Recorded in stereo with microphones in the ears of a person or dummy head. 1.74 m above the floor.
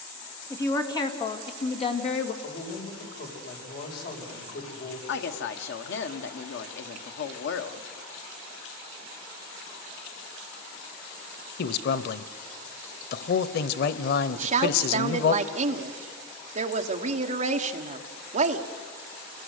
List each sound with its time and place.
0.5 s a woman speaking: 20° left (ahead or behind), 2.5 m; by 2.3 s 45° left (ahead or behind), 3 m
2.4 s a woman speaking: 65° left (ahead or behind), 7 m
5.1 s a woman speaking: 70° left (ahead or behind), 1.4 m
11.6 s a man speaking: 60° left (ahead or behind), 0.9 m
14.3 s a woman speaking: 40° right (ahead or behind), 1.4 m